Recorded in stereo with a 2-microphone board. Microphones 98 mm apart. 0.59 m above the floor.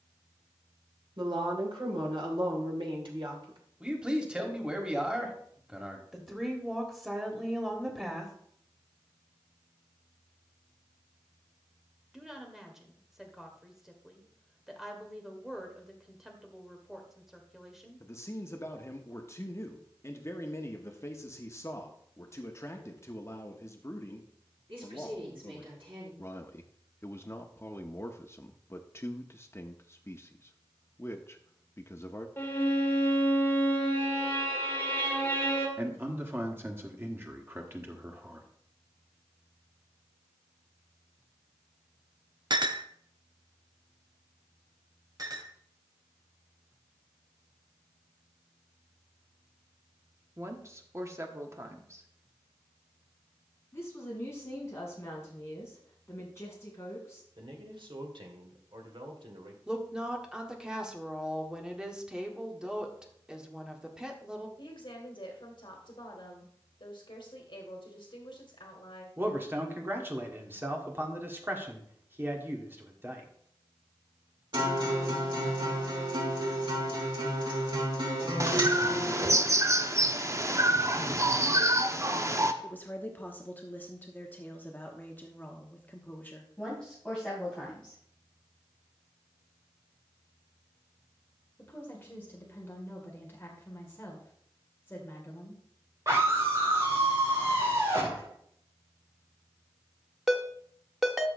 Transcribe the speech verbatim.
Milan and Cremona alone remained to be occupied. Will you please tell me where we are? Gunnar. The three walked silently along the path. Do not imagine, said Godfrey stiffly, that I believe a word of the contemptible reports in circulation. The scenes about him were too new, and very many of the faces he saw were too attractive to allow of his brooding. These proceedings made D'Artagnan... Riley, it was not polymorphism, but two distinct species, which, because of our... An undefined sense of injury crept into her heart. Once or several times. This was a new scene to us mountaineers, the majestic oaks. The negatives so obtained are developed into regular... Look not at the casserole when it is table d'hote, is one of the pet little... He examined it from top to bottom, though scarcely able to distinguish its outline. Wolverstone congratulated himself upon the discretion he had used with Dyke. It was hardly possible to listen to their tales of outrage and wrong with composure. Once or several times. Suppose I choose to depend on nobody and to act for myself, said Magdalen.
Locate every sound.
1.2 s a woman speaking: 60° right (ahead or behind), 2.5 m
3.8 s a man speaking: 10° right (ahead or behind), 1.6 m
6.1 s a woman speaking: 15° right (ahead or behind), 1.6 m
12.1 s a woman speaking: 5° right (ahead or behind), 1.7 m
18.0 s a man speaking: 30° left (ahead or behind), 0.9 m
24.7 s a woman speaking: 65° right (ahead or behind), 6 m
26.2 s a man speaking: 25° left (ahead or behind), 0.6 m
32.4 s a violin: 25° left (ahead or behind), 1.8 m
35.8 s a man speaking: 25° right (ahead or behind), 1.4 m
42.5 s a clink: 55° right (ahead or behind), 0.6 m
45.2 s a clink: 45° right (ahead or behind), 1.4 m
50.4 s a woman speaking: 30° right (ahead or behind), 1.1 m
53.7 s a woman speaking: 30° left (ahead or behind), 4.5 m
57.4 s a man speaking: 60° right (ahead or behind), 1.9 m
59.7 s a woman speaking: 10° right (ahead or behind), 1.4 m
64.6 s a woman speaking: 60° left (ahead or behind), 1.7 m
69.2 s a man speaking: 25° right (ahead or behind), 1.6 m
74.5 s a guitar: 60° right (ahead or behind), 4 m
78.4 s a bird: 30° right (ahead or behind), 0.6 m
82.6 s a woman speaking: 20° left (ahead or behind), 1.0 m
86.6 s a woman speaking: 10° left (ahead or behind), 3.5 m
91.6 s a woman speaking: 25° left (ahead or behind), 1.8 m
96.1 s a scream: 35° right (ahead or behind), 2.5 m
100.3 s a ringtone: 5° right (ahead or behind), 0.9 m